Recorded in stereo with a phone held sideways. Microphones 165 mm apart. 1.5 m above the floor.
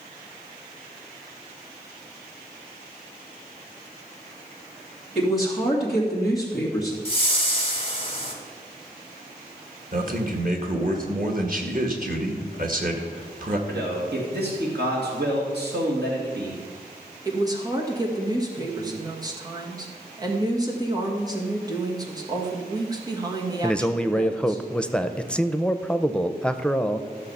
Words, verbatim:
It was hard to get the newspapers. Nothing can make her worth more than she is, Judy. I said, perhaps. No, if this be God's will, so let it be. It was hard to get the newspapers in those times, and news of the armies and their doings was often weeks behind the action. And his only ray of hope was that it seemed more probable, after all,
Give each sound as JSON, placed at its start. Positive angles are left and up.
{"t": 5.2, "sound": "a woman speaking", "side_deg": 0, "distance_m": 2.5}
{"t": 7.0, "sound": "a whoosh", "side_deg": 35, "distance_m": 1.4}
{"t": 9.9, "sound": "a man speaking", "side_deg": -60, "distance_m": 1.8}
{"t": 13.7, "sound": "a man speaking", "side_deg": -90, "distance_m": 2.5}
{"t": 17.2, "sound": "a woman speaking", "side_deg": -20, "distance_m": 1.9}
{"t": 23.6, "sound": "a man speaking", "side_deg": 5, "distance_m": 0.6}